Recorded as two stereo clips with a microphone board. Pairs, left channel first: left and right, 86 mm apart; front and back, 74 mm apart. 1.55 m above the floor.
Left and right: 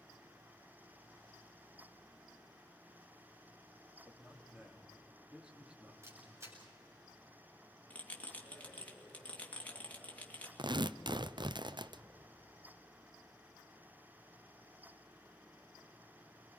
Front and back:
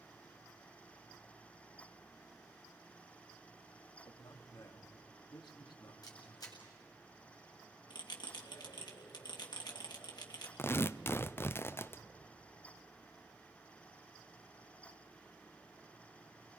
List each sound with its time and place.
4.0 s a man speaking: 15° right, 3 m
6.0 s a camera shutter: 35° right, 7.5 m
7.9 s a bell: 15° left, 3 m
10.6 s tearing paper: 60° right, 0.5 m